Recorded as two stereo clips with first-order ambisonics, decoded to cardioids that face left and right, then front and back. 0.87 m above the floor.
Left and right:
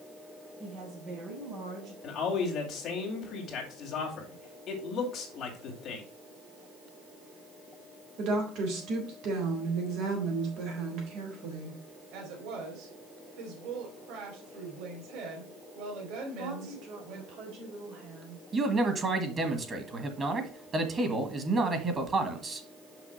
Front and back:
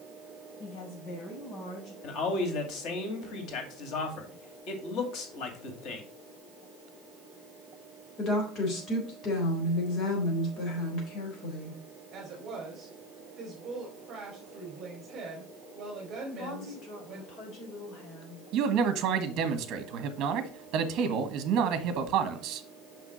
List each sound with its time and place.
0.6 s a woman speaking: 30° right, 4 m; by 1.9 s 50° right, 4.5 m
2.0 s a man speaking: 35° left, 2.5 m
8.2 s a woman speaking: 55° right, 4 m
12.1 s a woman speaking: 120° right, 2.5 m
16.4 s a woman speaking: 45° right, 3.5 m
18.5 s a man speaking: 155° right, 1.3 m